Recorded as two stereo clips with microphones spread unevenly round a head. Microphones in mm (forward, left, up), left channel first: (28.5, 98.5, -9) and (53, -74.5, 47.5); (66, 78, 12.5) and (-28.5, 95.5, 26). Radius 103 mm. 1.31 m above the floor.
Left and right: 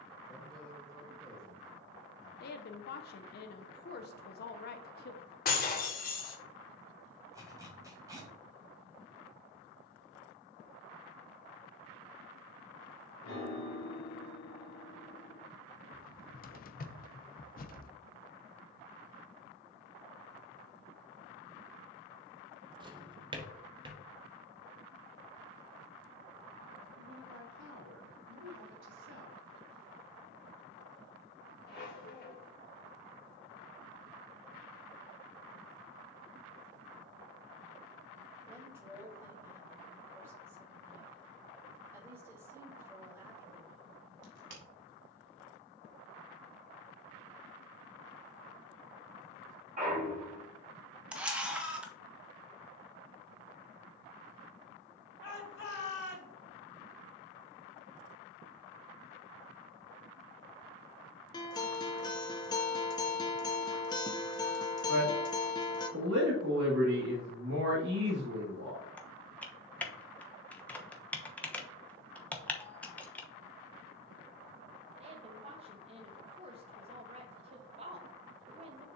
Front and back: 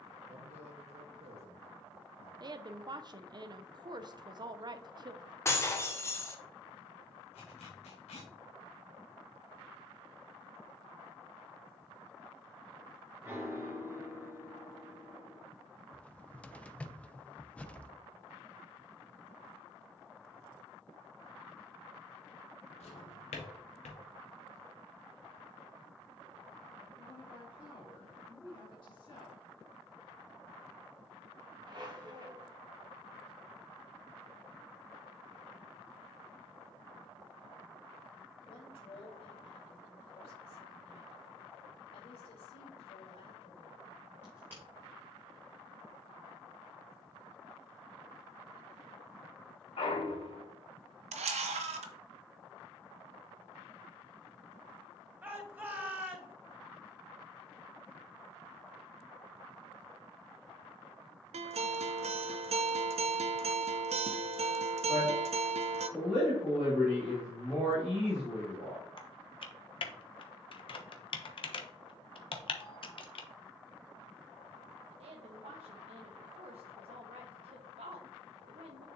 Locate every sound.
0.3 s a man speaking: straight behind, 1.4 m
2.4 s a woman speaking: 120° left, 0.6 m
5.5 s breaking glass: 55° left, 1.6 m
7.3 s a zipper: 10° right, 2 m
13.2 s a piano: 105° left, 3 m
15.9 s a cupboard door: 65° left, 0.8 m
22.8 s a drawer: 30° right, 1.1 m
27.0 s a woman speaking: 70° right, 2.5 m
31.7 s a squeak: 150° left, 1.5 m
38.5 s a woman speaking: straight ahead, 3 m
44.2 s a crack: 90° right, 1.8 m
49.8 s a clunk: 35° right, 3.5 m
51.1 s a camera shutter: 165° right, 0.6 m
55.2 s a shout: 100° left, 3 m
61.3 s a guitar: 165° left, 0.5 m
64.9 s a man speaking: 100° right, 2 m
69.0 s typing on a keyboard: 15° left, 1.0 m
75.0 s a woman speaking: 150° right, 1.1 m